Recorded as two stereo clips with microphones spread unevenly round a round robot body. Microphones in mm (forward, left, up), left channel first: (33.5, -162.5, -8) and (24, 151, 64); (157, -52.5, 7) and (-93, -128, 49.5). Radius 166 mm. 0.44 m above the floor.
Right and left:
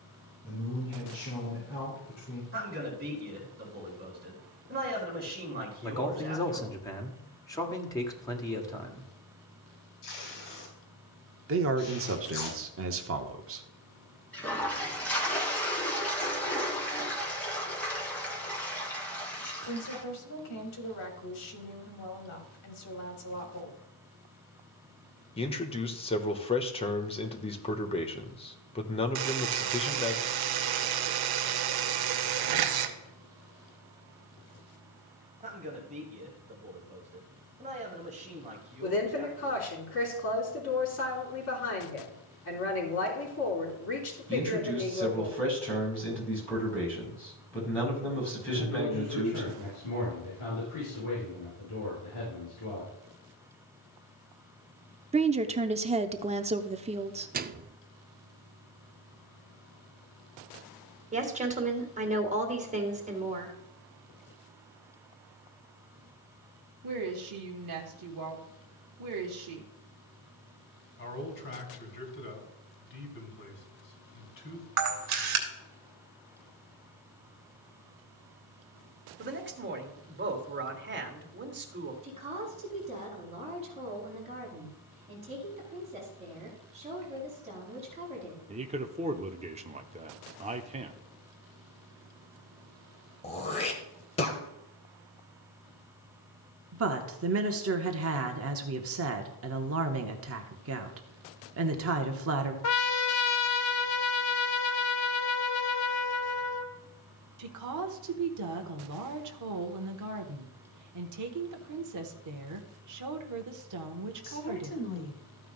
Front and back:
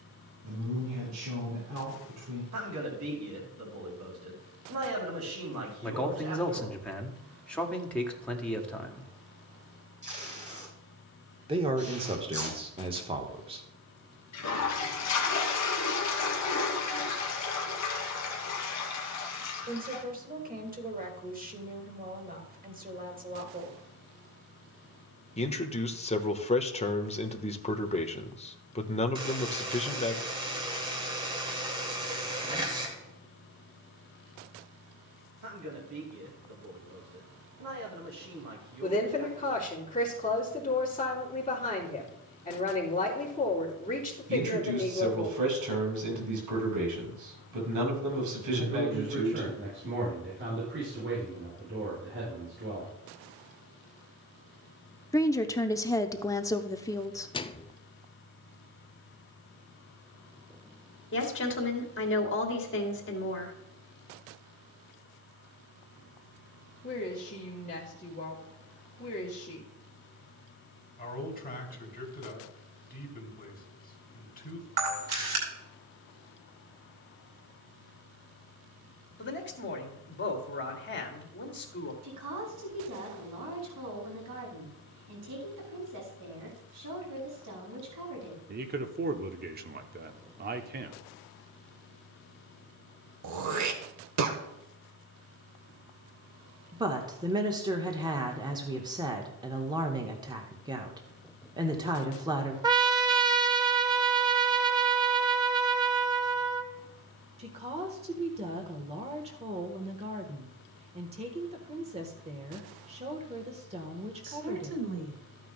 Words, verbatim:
The moon had shone out between... I'm gonna beat you, the bully boasted. And I have a machine like you. Like all things else in Japan, shopping takes plenty of time. They are in substance as follows. When Sir Percival came to the Rakush, she knew him well enough, and Sir Lancelot bold. He introduced several fresh terms into these perturbations, but none of them of sufficient magnitude. I'm gonna beat you, the bully boasted. And I have a machine like you. With infinite caution, Chris closed the door silently behind him, and running lightly forward, reached the figure of the Negro. He introduced several fresh terms into these perturbations, but none of them of sufficient magnitude. Next morning, they found the priest awaiting them at the door of the headman's dwelling. The stranger turned his head to glance over the fields. Yes, gentlemen, I know all these things and more. Where is she, you nasty whelp? Where is she? Our old tracks are drifted up, deep in places, in two... For the next morning, both were on hand when school... She caused to be dug a large hole in the garden, and taking the princess there, showed her the stone which covered it. And you could afford litigation like that. I can't. But the minister had had, as we have said, an alarming attack of gout, and the tide of flattery. She caused to be dug a large hole in the garden, and taking the princess there, showed her the stone which covered it. Certainly.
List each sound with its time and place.
0.4 s a man speaking: 150° right, 4.5 m
2.5 s a man speaking: 155° left, 5 m
5.8 s a man speaking: 45° right, 1.5 m
10.0 s tape being pulled: 95° right, 5 m
11.5 s a man speaking: 125° left, 1.1 m
14.3 s a toilet flushing: 5° right, 1.6 m
19.7 s a woman speaking: 105° right, 3 m
25.4 s a man speaking: 35° right, 1.3 m
29.1 s a buzzer: 120° left, 0.9 m
35.4 s a man speaking: 165° left, 2 m
38.8 s a woman speaking: 45° right, 3.5 m
44.3 s a man speaking: 170° right, 6 m
48.5 s a man speaking: 120° right, 5.5 m
55.1 s a woman speaking: 20° left, 0.7 m
57.3 s a microwave: 30° left, 0.5 m
61.1 s a woman speaking: 20° left, 2 m
66.8 s a woman speaking: 70° left, 1.3 m
71.0 s a man speaking: 35° right, 3.5 m
74.8 s a camera shutter: 135° left, 2.5 m
79.2 s a man speaking: 35° left, 1.9 m
82.0 s a woman speaking: 165° left, 5.5 m
88.5 s a man speaking: 165° left, 0.8 m
93.2 s throat clearing: 150° right, 1.4 m
96.7 s a woman speaking: 120° left, 1.1 m
102.6 s a trumpet: 85° right, 1.3 m
107.4 s a woman speaking: 125° left, 1.2 m
114.2 s a woman speaking: 140° right, 3 m